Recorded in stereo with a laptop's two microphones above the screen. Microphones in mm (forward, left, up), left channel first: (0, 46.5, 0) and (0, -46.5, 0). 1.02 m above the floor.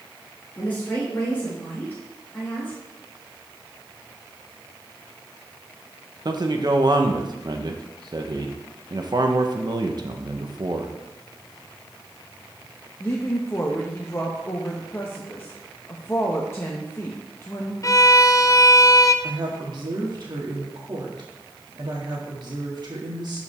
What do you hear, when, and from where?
0.6 s a woman speaking: 20° left (ahead or behind), 3.5 m
6.2 s a man speaking: 50° right (ahead or behind), 1.0 m
13.0 s a woman speaking: 25° left (ahead or behind), 0.8 m
17.8 s a violin: 40° left (ahead or behind), 0.6 m
19.2 s a woman speaking: 50° right (ahead or behind), 2 m